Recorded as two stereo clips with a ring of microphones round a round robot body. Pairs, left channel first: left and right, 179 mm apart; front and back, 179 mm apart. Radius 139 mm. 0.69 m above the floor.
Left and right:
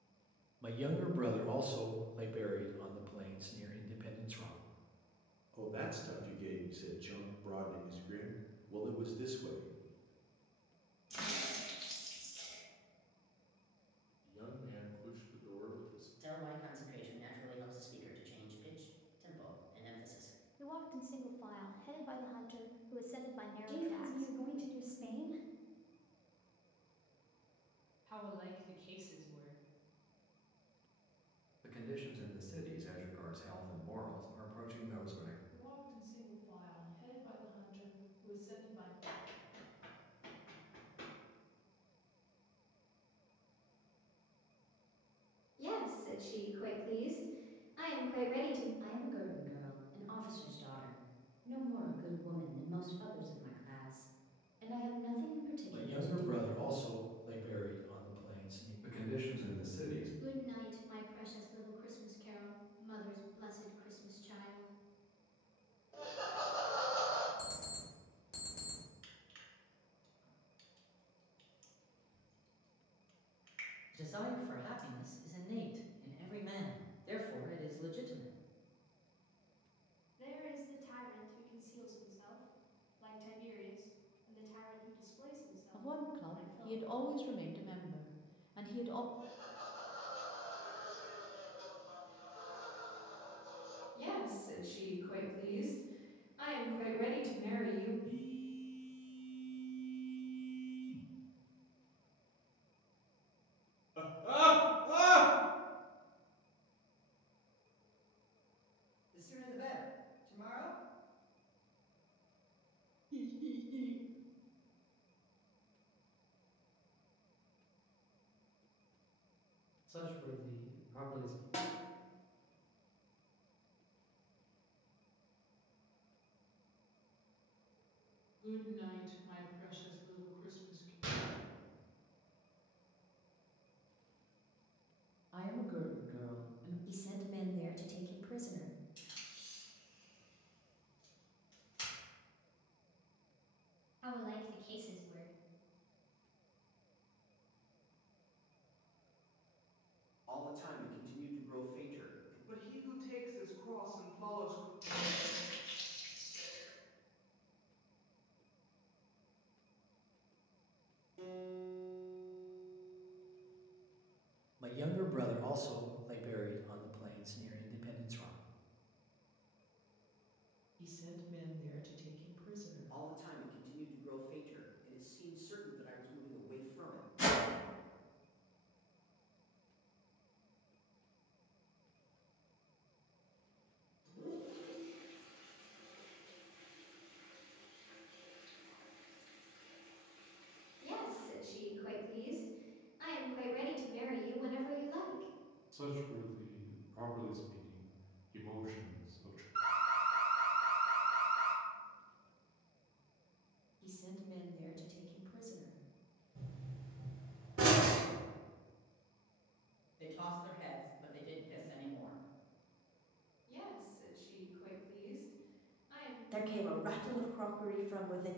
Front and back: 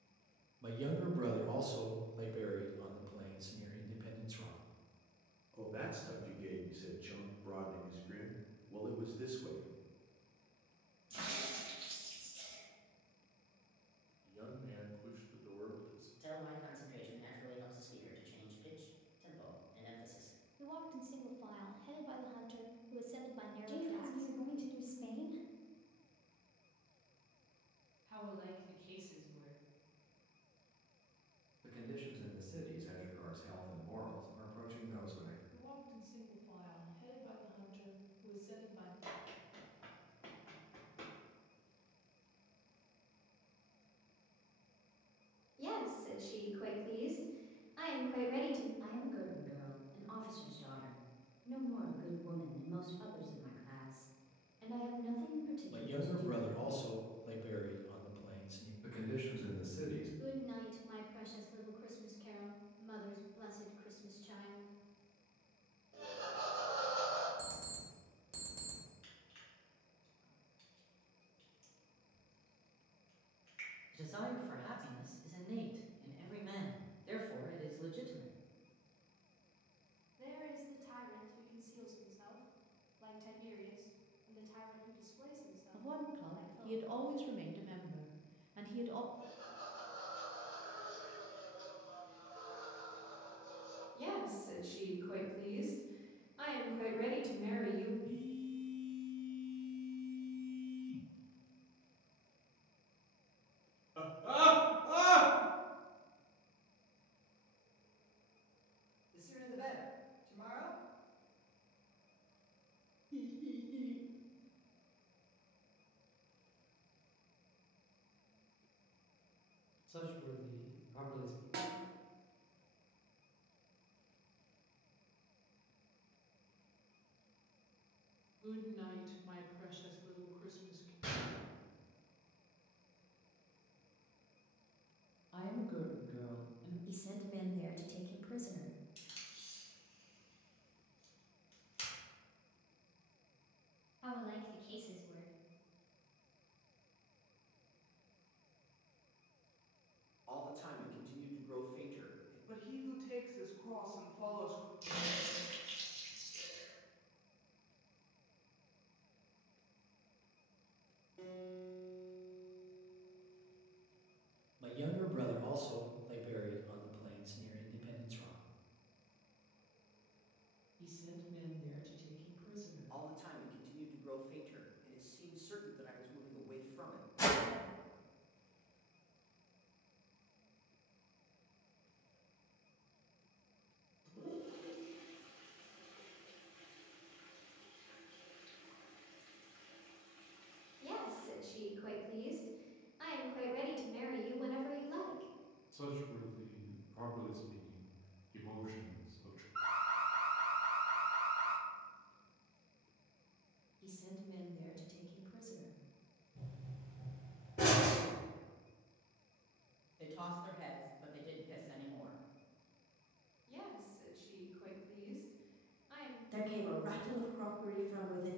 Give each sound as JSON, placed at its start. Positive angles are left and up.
{"t": 0.6, "sound": "a man speaking", "azimuth_deg": -160, "distance_m": 0.5}
{"t": 5.5, "sound": "a man speaking", "azimuth_deg": -110, "distance_m": 0.6}
{"t": 11.1, "sound": "a crack", "azimuth_deg": 175, "distance_m": 1.2}
{"t": 14.2, "sound": "a man speaking", "azimuth_deg": 115, "distance_m": 1.0}
{"t": 16.2, "sound": "a man speaking", "azimuth_deg": -45, "distance_m": 0.8}
{"t": 20.6, "sound": "a woman speaking", "azimuth_deg": 160, "distance_m": 0.6}
{"t": 23.7, "sound": "a woman speaking", "azimuth_deg": -15, "distance_m": 0.5}
{"t": 28.1, "sound": "a woman speaking", "azimuth_deg": -175, "distance_m": 0.9}
{"t": 31.6, "sound": "a man speaking", "azimuth_deg": -170, "distance_m": 1.0}
{"t": 35.5, "sound": "a woman speaking", "azimuth_deg": 45, "distance_m": 1.8}
{"t": 39.0, "sound": "running footsteps", "azimuth_deg": 110, "distance_m": 1.1}
{"t": 45.6, "sound": "a woman speaking", "azimuth_deg": 85, "distance_m": 1.9}
{"t": 48.8, "sound": "a woman speaking", "azimuth_deg": -90, "distance_m": 0.9}
{"t": 55.7, "sound": "a man speaking", "azimuth_deg": 40, "distance_m": 0.6}
{"t": 58.8, "sound": "a man speaking", "azimuth_deg": 50, "distance_m": 1.7}
{"t": 60.2, "sound": "a woman speaking", "azimuth_deg": 80, "distance_m": 1.9}
{"t": 65.9, "sound": "laughter", "azimuth_deg": 175, "distance_m": 1.2}
{"t": 67.4, "sound": "an alarm clock", "azimuth_deg": 125, "distance_m": 1.1}
{"t": 69.0, "sound": "crushing", "azimuth_deg": -65, "distance_m": 0.7}
{"t": 73.9, "sound": "a man speaking", "azimuth_deg": 110, "distance_m": 1.1}
{"t": 80.2, "sound": "a woman speaking", "azimuth_deg": 120, "distance_m": 1.1}
{"t": 85.7, "sound": "a woman speaking", "azimuth_deg": 150, "distance_m": 0.6}
{"t": 89.1, "sound": "laughter", "azimuth_deg": 130, "distance_m": 1.4}
{"t": 94.0, "sound": "a woman speaking", "azimuth_deg": 95, "distance_m": 1.7}
{"t": 98.0, "sound": "a phone buzzing", "azimuth_deg": 60, "distance_m": 1.5}
{"t": 104.0, "sound": "a scream", "azimuth_deg": 75, "distance_m": 1.3}
{"t": 109.1, "sound": "a woman speaking", "azimuth_deg": 50, "distance_m": 1.2}
{"t": 113.1, "sound": "laughter", "azimuth_deg": -95, "distance_m": 0.5}
{"t": 119.9, "sound": "a man speaking", "azimuth_deg": 25, "distance_m": 1.0}
{"t": 121.5, "sound": "a snare drum", "azimuth_deg": 145, "distance_m": 0.7}
{"t": 128.4, "sound": "a woman speaking", "azimuth_deg": 90, "distance_m": 1.7}
{"t": 131.0, "sound": "a gunshot", "azimuth_deg": -55, "distance_m": 0.7}
{"t": 135.3, "sound": "a woman speaking", "azimuth_deg": -30, "distance_m": 0.5}
{"t": 136.9, "sound": "a woman speaking", "azimuth_deg": 55, "distance_m": 0.6}
{"t": 139.0, "sound": "tape being pulled", "azimuth_deg": 40, "distance_m": 1.1}
{"t": 144.0, "sound": "a woman speaking", "azimuth_deg": -55, "distance_m": 0.8}
{"t": 150.3, "sound": "a man speaking", "azimuth_deg": 75, "distance_m": 1.7}
{"t": 152.5, "sound": "a woman speaking", "azimuth_deg": 40, "distance_m": 1.5}
{"t": 154.8, "sound": "a crack", "azimuth_deg": 125, "distance_m": 0.9}
{"t": 161.2, "sound": "a guitar", "azimuth_deg": -75, "distance_m": 0.7}
{"t": 164.6, "sound": "a man speaking", "azimuth_deg": -155, "distance_m": 0.6}
{"t": 170.8, "sound": "a woman speaking", "azimuth_deg": -115, "distance_m": 0.7}
{"t": 172.9, "sound": "a man speaking", "azimuth_deg": 95, "distance_m": 1.1}
{"t": 177.2, "sound": "a whoosh", "azimuth_deg": 70, "distance_m": 0.8}
{"t": 184.1, "sound": "a toilet flushing", "azimuth_deg": 85, "distance_m": 1.4}
{"t": 190.8, "sound": "a woman speaking", "azimuth_deg": 90, "distance_m": 1.7}
{"t": 195.7, "sound": "a man speaking", "azimuth_deg": -45, "distance_m": 0.8}
{"t": 199.6, "sound": "an alarm", "azimuth_deg": -100, "distance_m": 0.7}
{"t": 203.8, "sound": "a woman speaking", "azimuth_deg": 45, "distance_m": 0.9}
{"t": 206.3, "sound": "a pop", "azimuth_deg": -65, "distance_m": 0.6}
{"t": 210.0, "sound": "a woman speaking", "azimuth_deg": 90, "distance_m": 1.8}
{"t": 213.5, "sound": "a woman speaking", "azimuth_deg": 95, "distance_m": 1.5}
{"t": 216.3, "sound": "a woman speaking", "azimuth_deg": -175, "distance_m": 1.1}